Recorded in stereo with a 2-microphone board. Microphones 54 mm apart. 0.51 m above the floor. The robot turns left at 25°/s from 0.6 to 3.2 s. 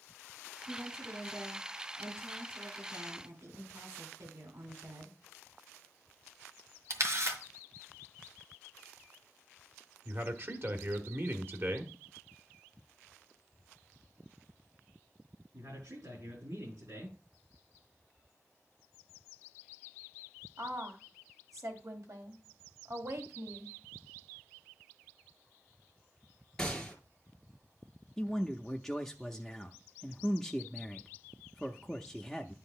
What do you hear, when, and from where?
0.7 s a woman speaking: 45° right, 3.5 m; by 5.2 s 105° right, 3.5 m
6.9 s a camera shutter: 60° right (ahead or behind), 1.6 m
10.1 s a man speaking: 45° right (ahead or behind), 1.4 m
15.5 s a man speaking: 80° right, 5.5 m
20.6 s a woman speaking: 70° right (ahead or behind), 2.5 m
26.6 s a gunshot: 10° left (ahead or behind), 2 m
28.2 s a man speaking: 5° left (ahead or behind), 0.7 m